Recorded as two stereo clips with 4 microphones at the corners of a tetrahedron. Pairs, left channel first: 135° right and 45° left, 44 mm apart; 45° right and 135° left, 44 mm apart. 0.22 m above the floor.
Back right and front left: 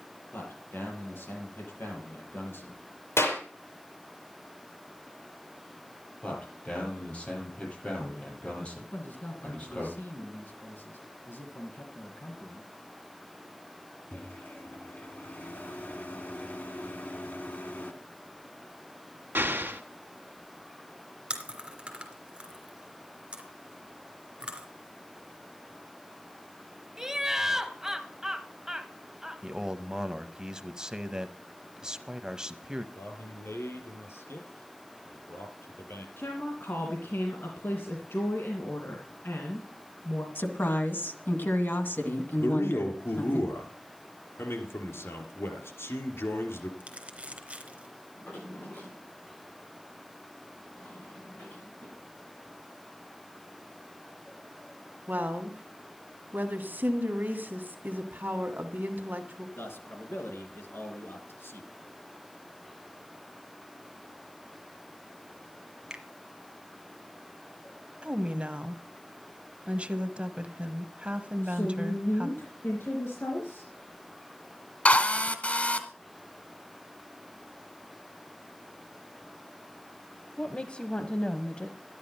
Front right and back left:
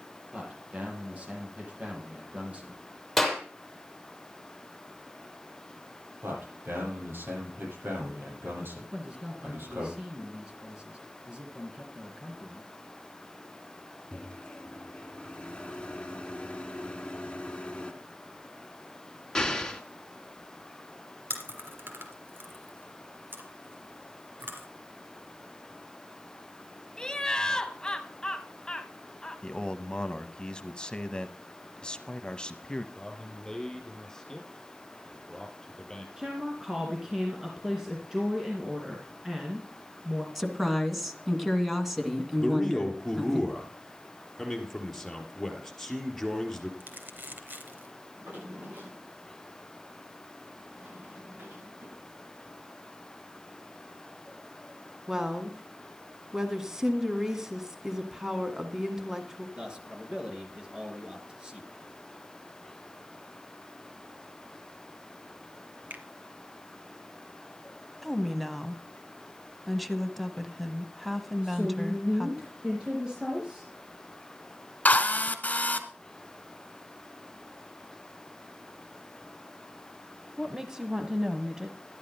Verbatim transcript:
but down in the Sandpit Valley at Gunnison. But down in the Sandpit Valley at Gunnison. But it's not going to be seen in these places, as if one kept our company. The old monarchies would say that, despite our superior... Robin laid in the skiff and brought to the bank. Shamrock Hall became a place of joy and order, and more surprise and curiosity and the wonder. The Rio Purua, coming from the southwest, soon joins the... Well, whether synderesis is a power of the intellectual... Thus, probability is all we ought to seek. Tell me now. And she looked up at him, half in banter, so half... into this house? What makes you want to know, Midget?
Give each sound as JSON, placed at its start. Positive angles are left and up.
{"t": 0.3, "sound": "a man speaking", "azimuth_deg": -165, "distance_m": 6.0}
{"t": 3.2, "sound": "a clap", "azimuth_deg": -135, "distance_m": 5.5}
{"t": 6.2, "sound": "a man speaking", "azimuth_deg": 165, "distance_m": 8.0}
{"t": 8.9, "sound": "a man speaking", "azimuth_deg": -155, "distance_m": 3.0}
{"t": 14.1, "sound": "a microwave", "azimuth_deg": -105, "distance_m": 1.8}
{"t": 19.4, "sound": "an explosion", "azimuth_deg": 30, "distance_m": 1.7}
{"t": 21.3, "sound": "chewing", "azimuth_deg": 115, "distance_m": 3.5}
{"t": 27.0, "sound": "laughter", "azimuth_deg": -15, "distance_m": 1.3}
{"t": 29.4, "sound": "a man speaking", "azimuth_deg": -10, "distance_m": 1.0}
{"t": 33.0, "sound": "a man speaking", "azimuth_deg": -120, "distance_m": 5.5}
{"t": 36.2, "sound": "a woman speaking", "azimuth_deg": -145, "distance_m": 2.5}
{"t": 40.4, "sound": "a woman speaking", "azimuth_deg": -135, "distance_m": 2.5}
{"t": 42.4, "sound": "a man speaking", "azimuth_deg": -130, "distance_m": 3.5}
{"t": 46.8, "sound": "crumpling", "azimuth_deg": 105, "distance_m": 3.0}
{"t": 48.1, "sound": "a drawer", "azimuth_deg": 180, "distance_m": 9.0}
{"t": 55.1, "sound": "a woman speaking", "azimuth_deg": 65, "distance_m": 1.9}
{"t": 59.6, "sound": "a man speaking", "azimuth_deg": -155, "distance_m": 3.5}
{"t": 65.9, "sound": "a finger snap", "azimuth_deg": 115, "distance_m": 1.6}
{"t": 68.0, "sound": "a woman speaking", "azimuth_deg": 45, "distance_m": 1.1}
{"t": 71.4, "sound": "a woman speaking", "azimuth_deg": -155, "distance_m": 3.5}
{"t": 74.8, "sound": "a drill", "azimuth_deg": -85, "distance_m": 1.8}
{"t": 80.4, "sound": "a woman speaking", "azimuth_deg": -165, "distance_m": 1.0}